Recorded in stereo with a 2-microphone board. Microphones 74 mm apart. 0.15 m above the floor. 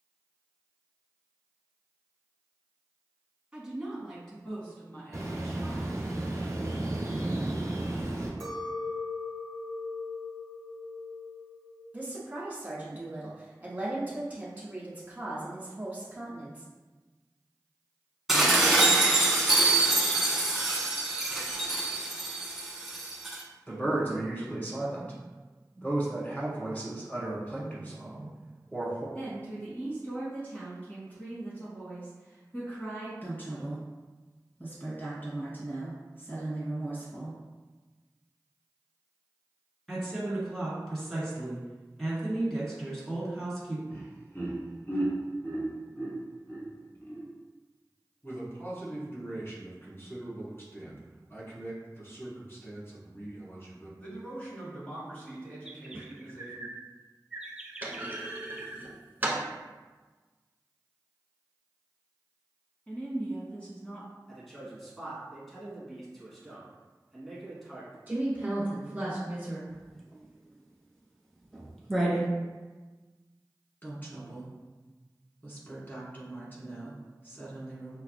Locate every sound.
3.5 s a woman speaking: 10° right (ahead or behind), 1.2 m; by 6.0 s 45° left (ahead or behind), 1.6 m
5.1 s a bird: 45° right (ahead or behind), 1.0 m
8.4 s a clink: 60° left (ahead or behind), 1.7 m
11.9 s a woman speaking: 20° right (ahead or behind), 1.3 m
18.3 s dishes clattering: 5° right (ahead or behind), 0.7 m
23.7 s a man speaking: 25° left (ahead or behind), 1.2 m
29.1 s a woman speaking: 25° left (ahead or behind), 1.2 m
33.2 s a woman speaking: 30° left (ahead or behind), 1.7 m
39.9 s a woman speaking: 5° left (ahead or behind), 1.6 m
43.9 s laughter: 35° left (ahead or behind), 1.2 m
48.2 s a man speaking: 35° left (ahead or behind), 1.2 m
54.0 s a man speaking: 30° left (ahead or behind), 1.9 m
55.6 s a bird: 10° right (ahead or behind), 0.6 m
57.8 s a clunk: 25° right (ahead or behind), 0.8 m
62.9 s a woman speaking: 20° left (ahead or behind), 1.1 m
64.3 s a man speaking: centre (ahead or behind), 1.1 m
68.1 s a woman speaking: 25° right (ahead or behind), 1.5 m
69.7 s writing: 5° left (ahead or behind), 0.8 m
73.8 s a woman speaking: 30° left (ahead or behind), 1.2 m